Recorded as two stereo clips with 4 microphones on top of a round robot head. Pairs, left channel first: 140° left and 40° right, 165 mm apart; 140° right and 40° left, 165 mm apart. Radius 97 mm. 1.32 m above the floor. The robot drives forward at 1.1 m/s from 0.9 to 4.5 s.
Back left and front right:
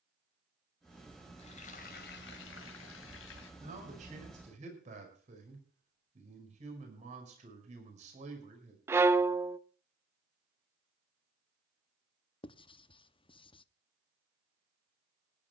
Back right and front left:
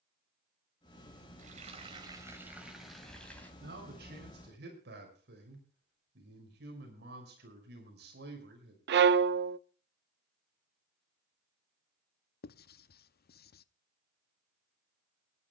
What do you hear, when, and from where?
1.4 s frying: 80° left, 1.9 m; by 3.5 s 140° left, 3 m
3.6 s a man speaking: 10° left, 6.5 m
8.9 s a violin: 35° left, 0.7 m
12.4 s writing: 160° right, 0.6 m